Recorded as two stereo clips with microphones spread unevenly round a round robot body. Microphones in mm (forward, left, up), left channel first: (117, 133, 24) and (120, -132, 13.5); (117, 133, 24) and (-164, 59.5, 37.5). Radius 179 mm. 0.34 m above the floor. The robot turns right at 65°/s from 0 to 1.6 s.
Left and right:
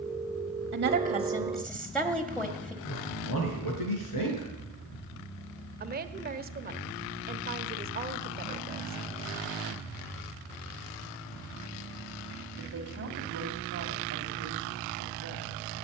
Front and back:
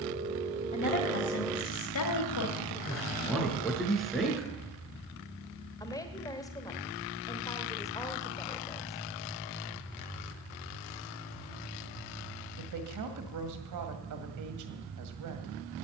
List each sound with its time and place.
0.7 s a woman speaking: 55° right, 1.7 m; by 2.7 s 5° left, 1.7 m
2.8 s a man speaking: 105° left, 4.5 m
5.8 s a woman speaking: 55° right, 1.1 m
12.6 s a woman speaking: 135° right, 1.8 m